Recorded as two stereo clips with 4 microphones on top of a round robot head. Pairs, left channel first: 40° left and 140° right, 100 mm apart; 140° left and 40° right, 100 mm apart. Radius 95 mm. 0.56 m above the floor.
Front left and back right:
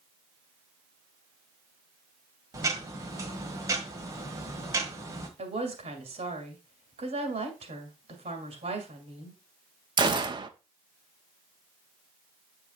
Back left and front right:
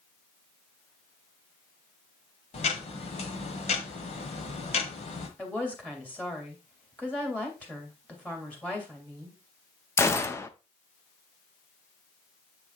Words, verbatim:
I was kind of sorry, because I liked her, the farmer's wife, I mean.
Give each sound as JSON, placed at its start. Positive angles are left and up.
{"t": 2.5, "sound": "ticking", "azimuth_deg": 160, "distance_m": 1.4}
{"t": 5.4, "sound": "a woman speaking", "azimuth_deg": -145, "distance_m": 3.0}
{"t": 10.0, "sound": "a gunshot", "azimuth_deg": -165, "distance_m": 0.8}